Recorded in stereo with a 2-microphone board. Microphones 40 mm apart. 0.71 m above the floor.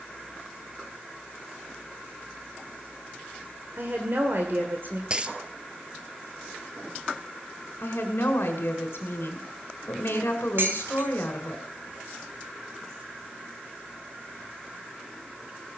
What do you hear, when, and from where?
3.8 s a woman speaking: 55° right (ahead or behind), 2.0 m
5.1 s a dropped coin: 25° right (ahead or behind), 0.8 m
7.8 s a woman speaking: 75° left (ahead or behind), 2.5 m
10.6 s dishes clattering: 60° right (ahead or behind), 3 m